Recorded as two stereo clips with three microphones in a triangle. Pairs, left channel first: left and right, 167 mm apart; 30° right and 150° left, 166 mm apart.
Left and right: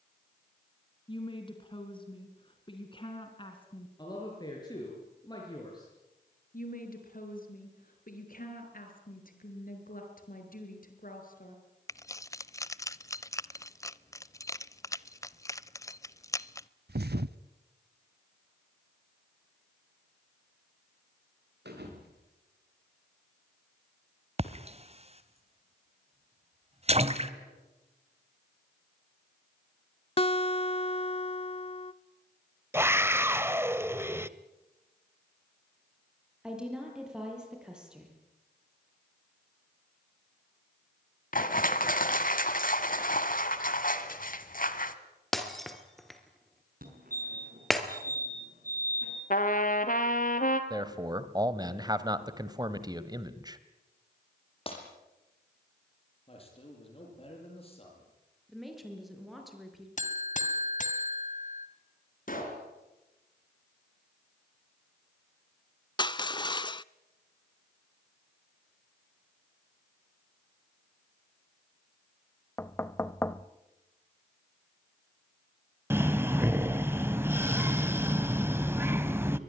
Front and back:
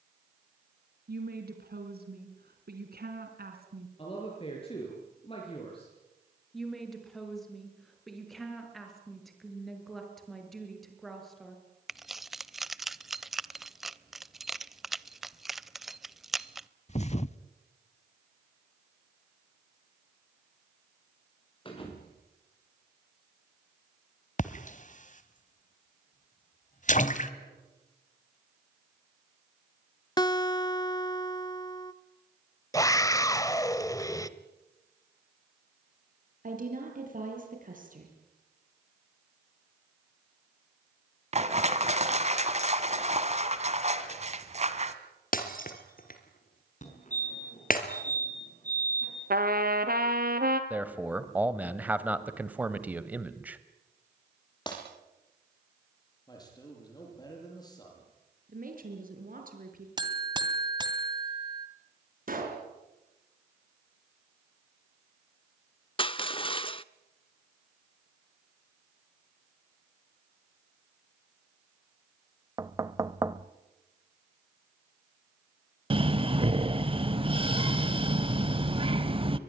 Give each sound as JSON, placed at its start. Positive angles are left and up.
{"t": 1.1, "sound": "a woman speaking", "azimuth_deg": 145, "distance_m": 3.5}
{"t": 4.0, "sound": "a man speaking", "azimuth_deg": 25, "distance_m": 5.5}
{"t": 6.5, "sound": "a woman speaking", "azimuth_deg": 60, "distance_m": 5.5}
{"t": 11.9, "sound": "keys jangling", "azimuth_deg": 65, "distance_m": 0.6}
{"t": 16.9, "sound": "a thud", "azimuth_deg": -80, "distance_m": 0.5}
{"t": 21.6, "sound": "a thud", "azimuth_deg": -90, "distance_m": 7.5}
{"t": 24.4, "sound": "a splash", "azimuth_deg": -50, "distance_m": 1.3}
{"t": 30.2, "sound": "a guitar", "azimuth_deg": 35, "distance_m": 0.8}
{"t": 32.7, "sound": "a scream", "azimuth_deg": -45, "distance_m": 0.9}
{"t": 36.4, "sound": "a woman speaking", "azimuth_deg": -175, "distance_m": 7.0}
{"t": 41.3, "sound": "crushing", "azimuth_deg": 110, "distance_m": 1.6}
{"t": 45.3, "sound": "breaking glass", "azimuth_deg": 0, "distance_m": 2.5}
{"t": 46.8, "sound": "a fire alarm", "azimuth_deg": -70, "distance_m": 5.5}
{"t": 49.3, "sound": "a trumpet", "azimuth_deg": 125, "distance_m": 1.6}
{"t": 50.7, "sound": "a man speaking", "azimuth_deg": -135, "distance_m": 1.6}
{"t": 54.7, "sound": "breaking glass", "azimuth_deg": 35, "distance_m": 5.5}
{"t": 56.3, "sound": "a man speaking", "azimuth_deg": 35, "distance_m": 9.5}
{"t": 58.5, "sound": "a woman speaking", "azimuth_deg": 180, "distance_m": 6.0}
{"t": 60.0, "sound": "a buzzer", "azimuth_deg": 95, "distance_m": 2.0}
{"t": 62.3, "sound": "a pop", "azimuth_deg": 120, "distance_m": 4.5}
{"t": 66.0, "sound": "crushing", "azimuth_deg": 25, "distance_m": 0.6}
{"t": 72.6, "sound": "knocking", "azimuth_deg": 135, "distance_m": 0.7}
{"t": 75.9, "sound": "breathing", "azimuth_deg": -160, "distance_m": 0.9}